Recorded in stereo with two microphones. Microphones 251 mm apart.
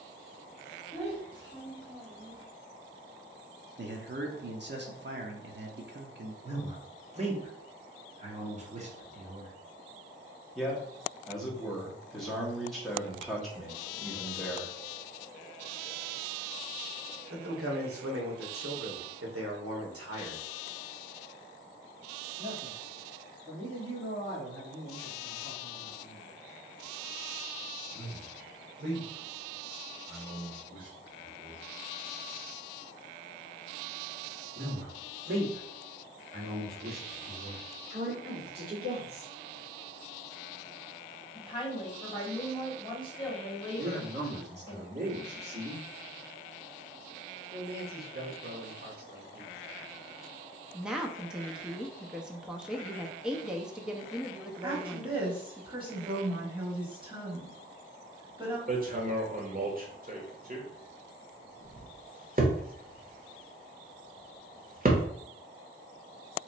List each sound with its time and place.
0.9 s a child speaking: 30° left (ahead or behind), 1.4 m; by 2.5 s 10° right (ahead or behind), 1.6 m
3.8 s a man speaking: 45° right (ahead or behind), 0.6 m
6.4 s a man speaking: 30° right (ahead or behind), 1.2 m
10.6 s a man speaking: centre (ahead or behind), 1.1 m
17.3 s a man speaking: 70° right (ahead or behind), 1.2 m
22.4 s a man speaking: 25° right (ahead or behind), 1.6 m
27.9 s a man speaking: 45° right (ahead or behind), 1.3 m
34.5 s a man speaking: 40° right (ahead or behind), 1.8 m
37.9 s a woman speaking: 40° right (ahead or behind), 2 m
41.3 s a woman speaking: 20° left (ahead or behind), 1.6 m
43.8 s a man speaking: 45° right (ahead or behind), 1.8 m
47.5 s a man speaking: 40° right (ahead or behind), 1.1 m
50.7 s a woman speaking: 5° right (ahead or behind), 0.6 m
54.6 s a woman speaking: 20° right (ahead or behind), 1.7 m
58.7 s hammering: 35° right (ahead or behind), 0.9 m